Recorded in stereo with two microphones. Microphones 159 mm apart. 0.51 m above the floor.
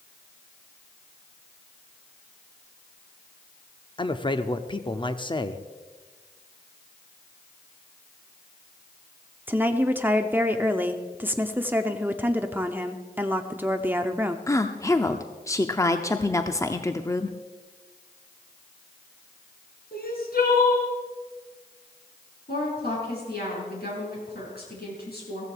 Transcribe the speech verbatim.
I'm afraid of what people might say. Tonight he retired very early, dismissed the servant who attended upon him, and locked the door of the outer room. Ah, Harold, she cried, jumping up as I entered the room. Please don't. Four o'clock is the hour the government clerks begin to swarm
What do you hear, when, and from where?
4.0 s a man speaking: 30° left (ahead or behind), 0.7 m
9.5 s a woman speaking: 10° right (ahead or behind), 0.7 m
14.5 s a woman speaking: 20° left (ahead or behind), 0.6 m
19.9 s crying: 75° left (ahead or behind), 2.5 m
22.5 s a woman speaking: 80° left, 5.5 m